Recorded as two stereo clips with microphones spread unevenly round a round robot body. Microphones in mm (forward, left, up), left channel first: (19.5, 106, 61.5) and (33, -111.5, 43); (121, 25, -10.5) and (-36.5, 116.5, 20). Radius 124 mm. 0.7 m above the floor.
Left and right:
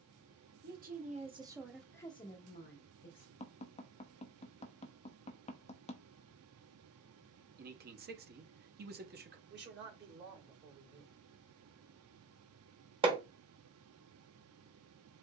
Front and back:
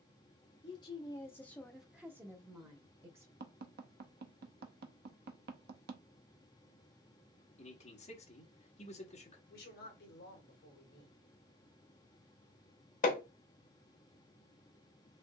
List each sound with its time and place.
0.6 s a woman speaking: 80° right, 1.2 m; by 3.3 s 90° left, 1.3 m
3.4 s tapping: 150° left, 0.6 m
7.6 s a man speaking: 65° right, 1.1 m
9.5 s a man speaking: 55° right, 2.0 m
13.0 s hammering: 30° right, 1.2 m